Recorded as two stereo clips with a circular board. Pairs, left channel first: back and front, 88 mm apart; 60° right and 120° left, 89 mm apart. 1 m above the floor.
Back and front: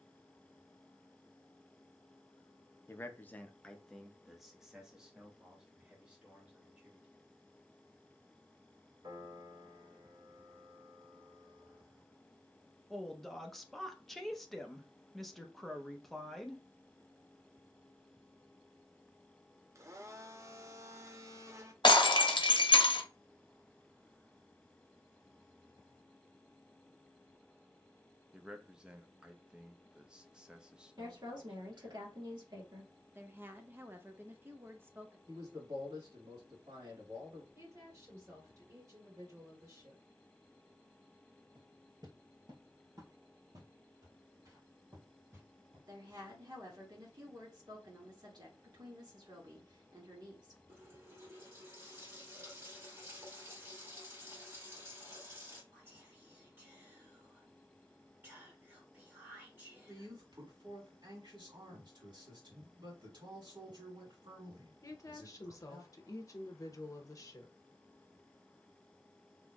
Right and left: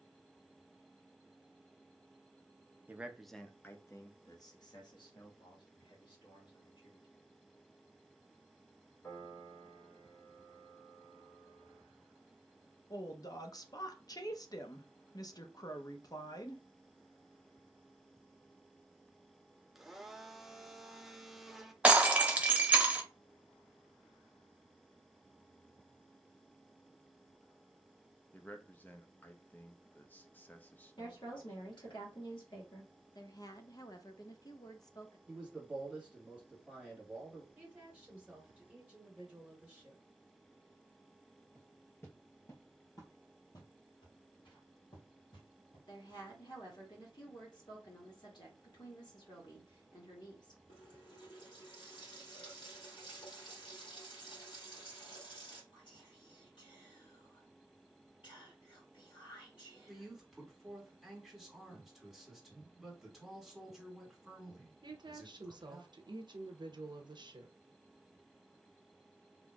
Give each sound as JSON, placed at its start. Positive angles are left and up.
{"t": 2.9, "sound": "a man speaking", "azimuth_deg": 165, "distance_m": 0.5}
{"t": 9.0, "sound": "a piano", "azimuth_deg": -5, "distance_m": 1.3}
{"t": 12.9, "sound": "a woman speaking", "azimuth_deg": -95, "distance_m": 0.6}
{"t": 19.8, "sound": "a blender", "azimuth_deg": 35, "distance_m": 0.5}
{"t": 21.8, "sound": "breaking glass", "azimuth_deg": -165, "distance_m": 0.7}
{"t": 28.3, "sound": "a man speaking", "azimuth_deg": -60, "distance_m": 0.5}
{"t": 31.0, "sound": "a woman speaking", "azimuth_deg": -35, "distance_m": 1.7}
{"t": 33.1, "sound": "a woman speaking", "azimuth_deg": -55, "distance_m": 0.6}
{"t": 35.3, "sound": "a man speaking", "azimuth_deg": 35, "distance_m": 1.7}
{"t": 37.5, "sound": "a woman speaking", "azimuth_deg": 40, "distance_m": 1.5}
{"t": 41.5, "sound": "footsteps", "azimuth_deg": 10, "distance_m": 1.4}
{"t": 45.9, "sound": "a woman speaking", "azimuth_deg": -35, "distance_m": 1.6}
{"t": 50.7, "sound": "a running tap", "azimuth_deg": -60, "distance_m": 2.5}
{"t": 55.7, "sound": "whispering", "azimuth_deg": -65, "distance_m": 2.0}
{"t": 59.9, "sound": "a man speaking", "azimuth_deg": 30, "distance_m": 1.9}
{"t": 64.8, "sound": "a woman speaking", "azimuth_deg": 135, "distance_m": 0.7}